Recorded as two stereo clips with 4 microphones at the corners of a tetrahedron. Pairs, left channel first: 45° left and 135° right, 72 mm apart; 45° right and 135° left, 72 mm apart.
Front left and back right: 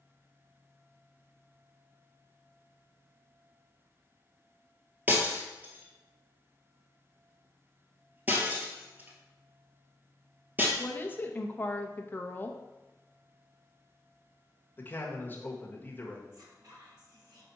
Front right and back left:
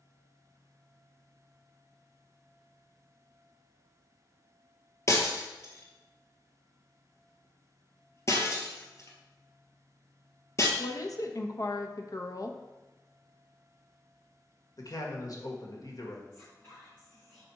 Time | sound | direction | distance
5.1 | breaking glass | 75° right | 1.6 m
10.8 | a woman speaking | 15° right | 0.8 m
14.8 | a man speaking | 15° right | 1.3 m
16.3 | whispering | 105° right | 3 m